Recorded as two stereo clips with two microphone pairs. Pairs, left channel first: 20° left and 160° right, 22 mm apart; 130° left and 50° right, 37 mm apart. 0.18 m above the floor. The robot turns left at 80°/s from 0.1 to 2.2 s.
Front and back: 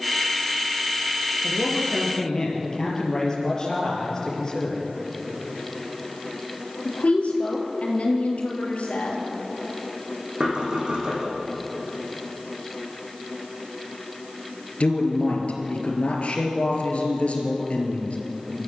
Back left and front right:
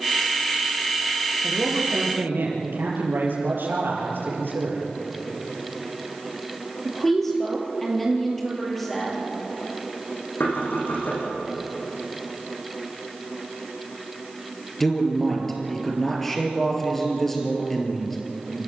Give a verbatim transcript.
As more reports came in, the captain raised bloodshot eyes to consider it. The Queen spoke, and then the interpreter said, "Do what he might, he could not shake off his invisible enemies.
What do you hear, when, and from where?
1.4 s a man speaking: 20° left, 4.5 m; by 4.9 s 40° right, 4.5 m
6.8 s a woman speaking: 45° left, 5 m
10.4 s knocking: 150° left, 8.5 m
14.8 s a man speaking: 45° left, 4 m